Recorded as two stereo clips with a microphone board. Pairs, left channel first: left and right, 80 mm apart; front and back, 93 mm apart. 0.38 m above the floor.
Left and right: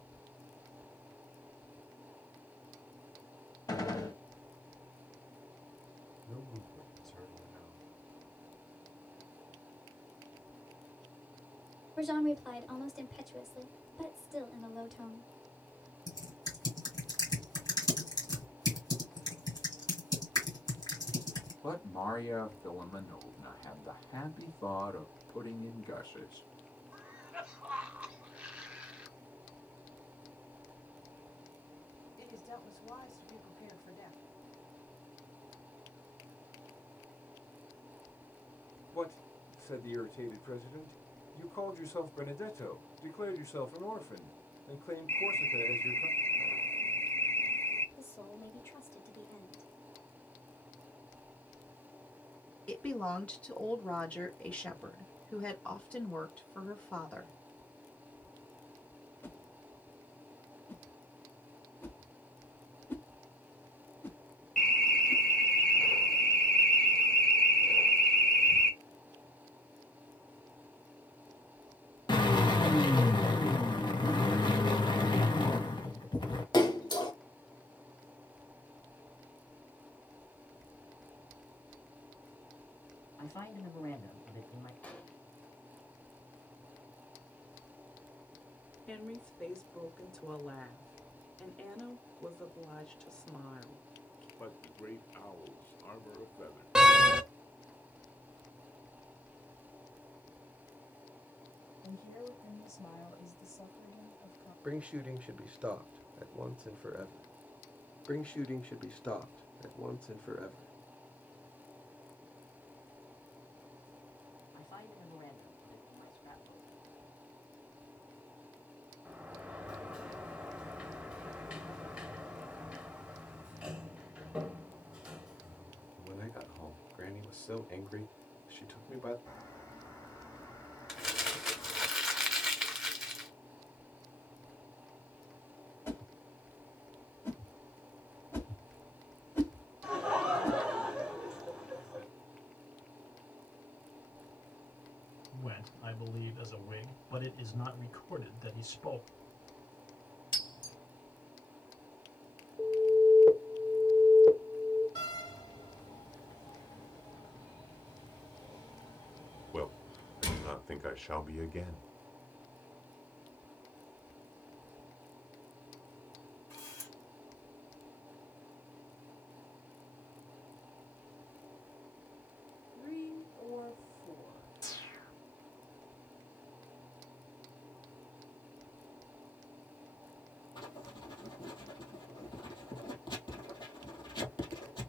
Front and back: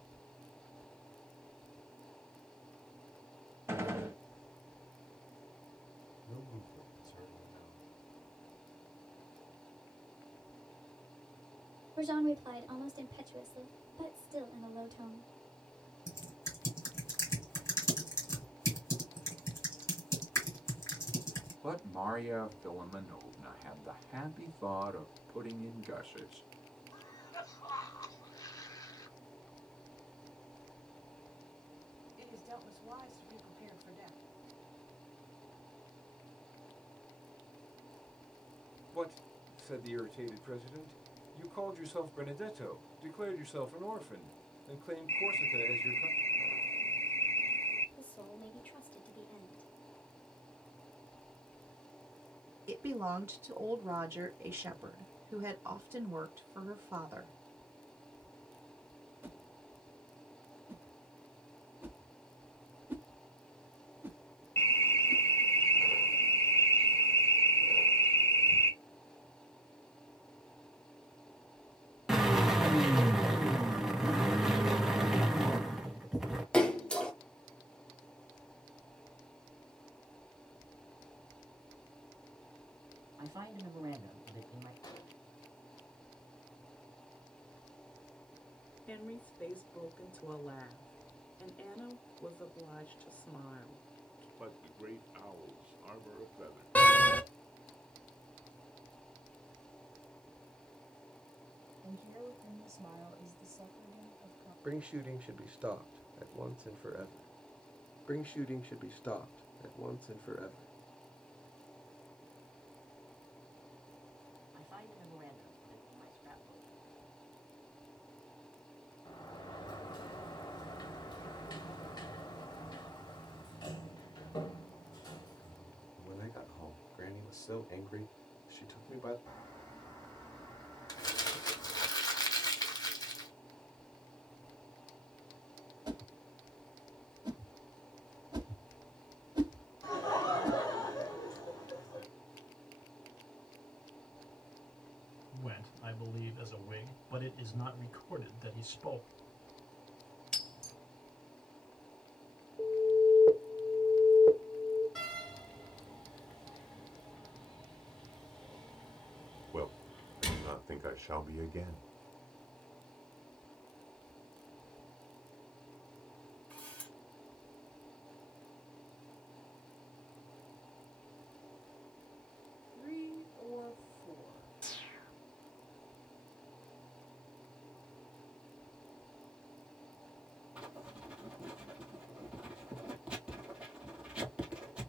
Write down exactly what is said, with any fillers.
No movement is heard in the town. Rajan replied almost impetuously, but still in a low tone. But Marya Philimonovna had the happy thought of putting in gushes. It is doubtless wise to be prepared for death. What? Said the irritated president. You called yourself Benedetto, declared yourself an orphan, and claimed Corsica as your country. The soul may be trusted to the end. It belonged to old Roger, a shepherd, who had often worked for her father. I find in the veranda between my couch. Henry's face broke into a laugh, and Anna was obliged to smile. But the great owl's armor of feathers. And here within the smile is the suffering of comfort. Spring shooting should be stopped at once and forever. Spring shooting should be stopped at once and forever. So angry, she took me by. Went, I believe, as a Whig, but it is not recorded that he spoke. I shall be again. Three or four.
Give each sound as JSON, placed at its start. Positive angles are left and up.
{"t": 3.7, "sound": "a gunshot", "azimuth_deg": 120, "distance_m": 1.0}
{"t": 6.3, "sound": "a man speaking", "azimuth_deg": 5, "distance_m": 1.6}
{"t": 12.0, "sound": "a woman speaking", "azimuth_deg": -175, "distance_m": 1.4}
{"t": 16.1, "sound": "typing on a keyboard", "azimuth_deg": 55, "distance_m": 3.0}
{"t": 21.6, "sound": "a man speaking", "azimuth_deg": 95, "distance_m": 2.0}
{"t": 26.9, "sound": "a cough", "azimuth_deg": -20, "distance_m": 1.4}
{"t": 32.2, "sound": "a woman speaking", "azimuth_deg": 100, "distance_m": 2.5}
{"t": 38.9, "sound": "a man speaking", "azimuth_deg": 90, "distance_m": 1.1}
{"t": 45.1, "sound": "an alarm", "azimuth_deg": 45, "distance_m": 0.6}
{"t": 48.0, "sound": "a woman speaking", "azimuth_deg": 60, "distance_m": 1.5}
{"t": 52.7, "sound": "a woman speaking", "azimuth_deg": 150, "distance_m": 1.0}
{"t": 59.2, "sound": "a whoosh", "azimuth_deg": 130, "distance_m": 0.7}
{"t": 64.6, "sound": "an alarm", "azimuth_deg": 20, "distance_m": 1.4}
{"t": 72.1, "sound": "a drill", "azimuth_deg": 95, "distance_m": 1.2}
{"t": 76.5, "sound": "a splash", "azimuth_deg": 75, "distance_m": 1.2}
{"t": 83.2, "sound": "a woman speaking", "azimuth_deg": 130, "distance_m": 2.0}
{"t": 84.8, "sound": "an explosion", "azimuth_deg": 25, "distance_m": 1.2}
{"t": 88.9, "sound": "a woman speaking", "azimuth_deg": 30, "distance_m": 0.9}
{"t": 94.4, "sound": "a man speaking", "azimuth_deg": 120, "distance_m": 0.8}
{"t": 96.8, "sound": "a door slam", "azimuth_deg": -30, "distance_m": 0.6}
{"t": 101.8, "sound": "a woman speaking", "azimuth_deg": 130, "distance_m": 2.0}
{"t": 104.6, "sound": "a man speaking", "azimuth_deg": -130, "distance_m": 0.8}
{"t": 108.1, "sound": "a man speaking", "azimuth_deg": 40, "distance_m": 0.9}
{"t": 114.5, "sound": "a woman speaking", "azimuth_deg": 100, "distance_m": 2.5}
{"t": 119.0, "sound": "a sliding door", "azimuth_deg": -15, "distance_m": 1.1}
{"t": 126.0, "sound": "a man speaking", "azimuth_deg": 30, "distance_m": 1.4}
{"t": 129.2, "sound": "a bird", "azimuth_deg": 55, "distance_m": 2.5}
{"t": 130.9, "sound": "crumpling", "azimuth_deg": -5, "distance_m": 1.7}
{"t": 135.9, "sound": "a whoosh", "azimuth_deg": 145, "distance_m": 1.3}
{"t": 139.8, "sound": "laughter", "azimuth_deg": -15, "distance_m": 1.8}
{"t": 145.3, "sound": "a man speaking", "azimuth_deg": 60, "distance_m": 3.0}
{"t": 150.3, "sound": "breaking glass", "azimuth_deg": 80, "distance_m": 2.0}
{"t": 152.6, "sound": "an alarm", "azimuth_deg": 5, "distance_m": 1.2}
{"t": 154.9, "sound": "a door slam", "azimuth_deg": 85, "distance_m": 2.0}
{"t": 159.5, "sound": "a man speaking", "azimuth_deg": 180, "distance_m": 0.9}
{"t": 166.5, "sound": "a camera shutter", "azimuth_deg": 60, "distance_m": 1.9}
{"t": 172.8, "sound": "a woman speaking", "azimuth_deg": 60, "distance_m": 3.0}
{"t": 174.6, "sound": "a whoosh", "azimuth_deg": 75, "distance_m": 2.5}
{"t": 180.6, "sound": "writing", "azimuth_deg": 100, "distance_m": 1.9}